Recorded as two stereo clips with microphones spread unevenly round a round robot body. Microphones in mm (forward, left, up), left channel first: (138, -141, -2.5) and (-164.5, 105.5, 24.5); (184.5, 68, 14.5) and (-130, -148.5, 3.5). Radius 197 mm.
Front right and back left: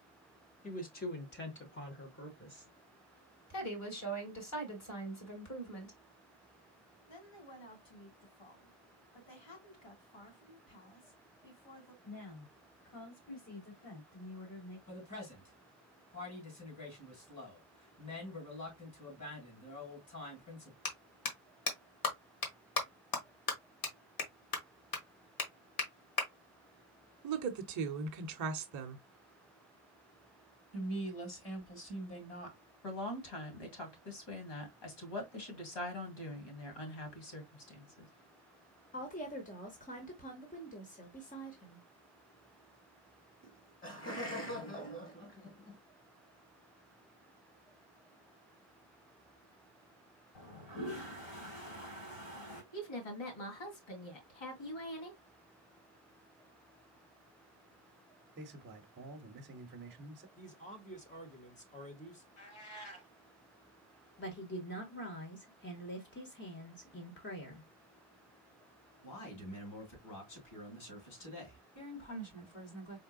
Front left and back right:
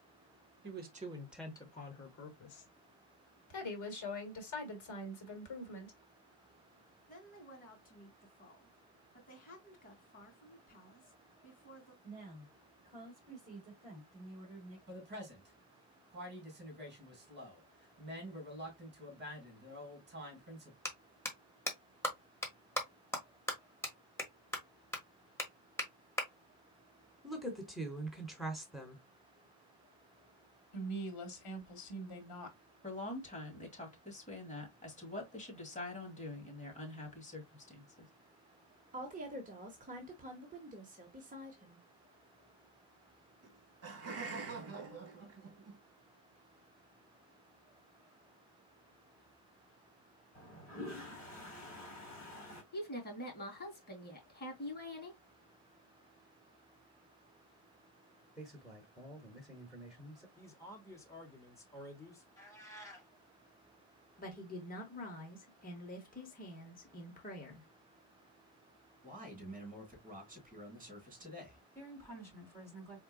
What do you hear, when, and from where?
0.6 s a woman speaking: 100° right, 1.2 m; by 2.7 s 15° left, 1.3 m
3.5 s a woman speaking: straight ahead, 2.5 m
7.1 s a woman speaking: 35° right, 3 m
12.0 s a woman speaking: 80° right, 2 m
14.9 s a man speaking: 85° right, 3 m
20.9 s a clap: 50° right, 1.3 m
27.2 s a woman speaking: 125° left, 1.1 m
30.7 s a woman speaking: 15° left, 2.5 m
32.8 s a woman speaking: 35° right, 2 m
38.9 s a woman speaking: 90° right, 1.0 m
43.4 s laughter: 95° right, 2 m
50.4 s a toilet flushing: 35° right, 3.5 m
52.7 s a woman speaking: 30° right, 2.5 m
58.4 s a man speaking: 130° left, 1.0 m
60.4 s a man speaking: 40° right, 1.0 m
62.4 s a cat meowing: 50° right, 3.5 m
64.2 s a woman speaking: 20° right, 1.1 m
69.0 s a man speaking: 75° right, 3 m
71.8 s a woman speaking: 50° right, 4 m